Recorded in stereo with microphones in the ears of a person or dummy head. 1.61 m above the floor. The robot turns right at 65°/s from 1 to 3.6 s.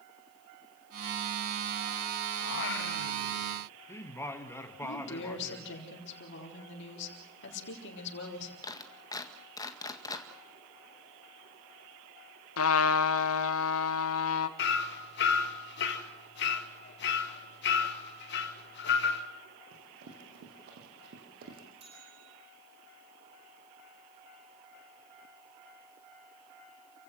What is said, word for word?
Oh dear, said Jenkins, revolving the news, and speaking as well as...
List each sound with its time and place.
2.4 s singing: 85° left, 1.4 m; by 5.7 s 165° left, 1.4 m
4.8 s a woman speaking: 65° left (ahead or behind), 4 m
8.6 s a clap: 25° left (ahead or behind), 1.8 m
12.6 s a trumpet: 80° left, 0.9 m
14.6 s hammering: 60° left (ahead or behind), 1.9 m
19.7 s running footsteps: 50° right (ahead or behind), 3.5 m; by 21.7 s 45° right (ahead or behind), 2.5 m
21.8 s a bell: 35° right (ahead or behind), 9 m